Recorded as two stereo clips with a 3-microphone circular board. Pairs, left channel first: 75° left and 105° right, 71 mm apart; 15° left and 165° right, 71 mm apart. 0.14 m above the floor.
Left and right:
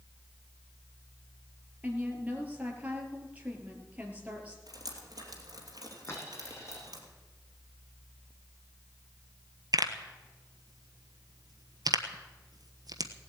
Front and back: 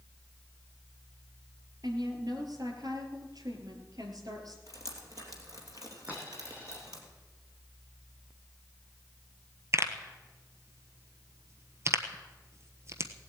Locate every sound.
1.8 s a woman speaking: 170° right, 3 m
4.7 s dripping: 135° right, 3 m
6.1 s a dropped coin: 130° left, 4 m
9.7 s a pop: 120° right, 1.2 m